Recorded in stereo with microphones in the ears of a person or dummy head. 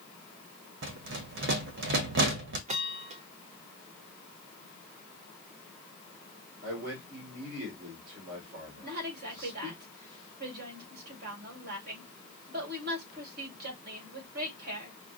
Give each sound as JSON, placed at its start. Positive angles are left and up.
{"t": 0.8, "sound": "a rattle", "side_deg": -60, "distance_m": 0.7}
{"t": 2.7, "sound": "a bell", "side_deg": -40, "distance_m": 0.5}
{"t": 6.6, "sound": "a man speaking", "side_deg": -50, "distance_m": 1.7}
{"t": 8.8, "sound": "a woman speaking", "side_deg": -55, "distance_m": 1.9}